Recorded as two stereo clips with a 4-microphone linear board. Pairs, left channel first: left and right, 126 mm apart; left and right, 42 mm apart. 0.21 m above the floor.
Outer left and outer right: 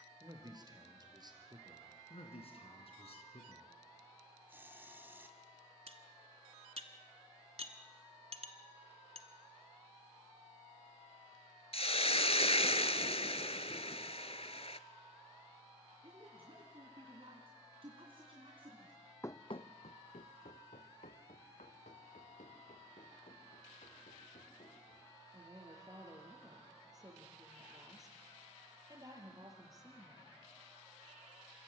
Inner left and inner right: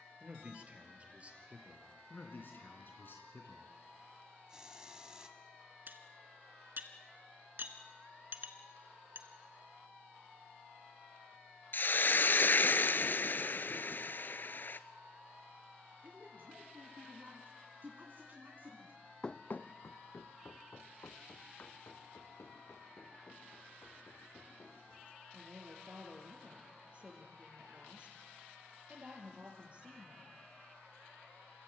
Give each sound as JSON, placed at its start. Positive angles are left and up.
{"t": 0.2, "sound": "a man speaking", "side_deg": -35, "distance_m": 4.0}
{"t": 2.1, "sound": "a man speaking", "side_deg": 50, "distance_m": 3.0}
{"t": 4.5, "sound": "a hiss", "side_deg": -15, "distance_m": 1.9}
{"t": 5.9, "sound": "cutlery clinking", "side_deg": -55, "distance_m": 1.7}
{"t": 11.7, "sound": "a hiss", "side_deg": 55, "distance_m": 0.9}
{"t": 16.0, "sound": "a man speaking", "side_deg": -45, "distance_m": 2.5}
{"t": 19.2, "sound": "running footsteps", "side_deg": 20, "distance_m": 0.5}
{"t": 25.3, "sound": "a woman speaking", "side_deg": -30, "distance_m": 5.0}